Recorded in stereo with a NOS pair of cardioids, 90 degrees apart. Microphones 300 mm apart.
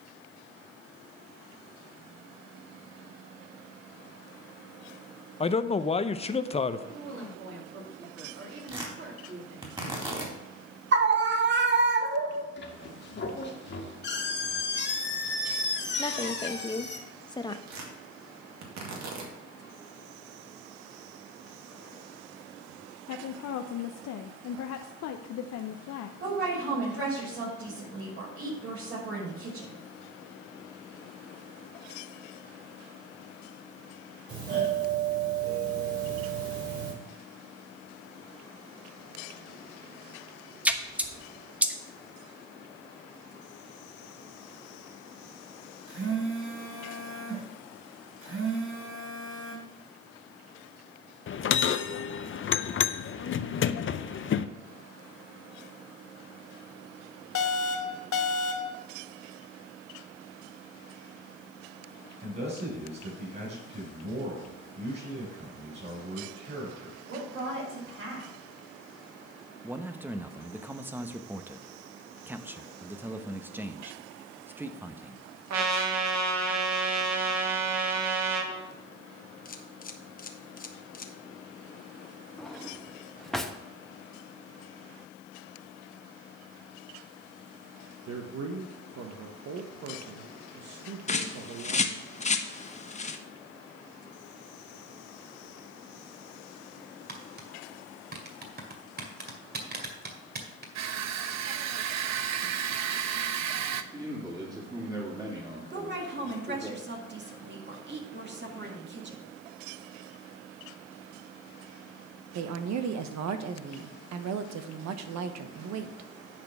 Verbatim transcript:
I don't know why you should have thought of it. Nothing, thank you. Sit down. Captain Carlton must stay, and perhaps fight to defend the flag. Go right home and dress yourself decently, or eat your supper in the kitchen. And thus it is that the adjective moral usually accompanies our word character. What brought it to pass? One after another, the commissars reported capture of the telephone exchange, street fighting. There breathed from her whole person the sweetness of a life. Invalids, of whom there were many on. Go right home and dress yourself decently, or eat your supper in the kitchen. They are nearly as large as we, and relatively much lighter in weight.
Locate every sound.
5.4 s a man speaking: 20° left, 0.7 m
6.9 s a woman speaking: 45° right, 3 m
8.7 s tearing paper: 15° right, 3.5 m
10.9 s a scream: 40° right, 1.9 m
12.6 s a squeak: 35° left, 1.8 m
16.0 s a woman speaking: 15° left, 0.8 m
17.7 s tearing paper: 70° right, 2 m
23.1 s a woman speaking: 65° left, 0.7 m
26.2 s a woman speaking: 50° right, 5.5 m
34.3 s a doorbell: 50° right, 5.5 m
40.6 s a splash: 5° right, 1.0 m
45.9 s a phone buzzing: 45° right, 4 m
51.3 s a bell: 45° left, 0.6 m
57.4 s an alarm: 50° left, 1.3 m
62.2 s a man speaking: 40° right, 5.5 m
67.1 s a woman speaking: 45° right, 5.5 m
69.6 s a man speaking: 5° right, 0.8 m
75.5 s a trumpet: 65° right, 1.5 m
79.5 s a camera shutter: 30° left, 1.1 m
82.4 s a drawer: straight ahead, 0.8 m
88.1 s a man speaking: 60° right, 1.1 m
91.1 s a bird: 25° left, 1.0 m
97.1 s tapping: 35° right, 2.0 m
100.8 s crushing: 70° right, 0.8 m
103.9 s a man speaking: 15° right, 2.5 m
105.7 s a woman speaking: 40° right, 2 m
112.3 s a woman speaking: 70° right, 1.0 m